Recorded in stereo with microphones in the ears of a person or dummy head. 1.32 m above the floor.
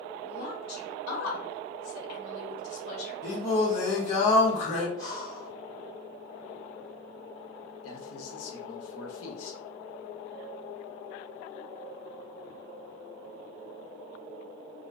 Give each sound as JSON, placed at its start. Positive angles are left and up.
{"t": 0.2, "sound": "a woman speaking", "side_deg": 55, "distance_m": 1.0}
{"t": 3.2, "sound": "singing", "side_deg": 45, "distance_m": 1.2}
{"t": 5.0, "sound": "breathing", "side_deg": 20, "distance_m": 1.4}
{"t": 7.8, "sound": "a man speaking", "side_deg": 85, "distance_m": 0.8}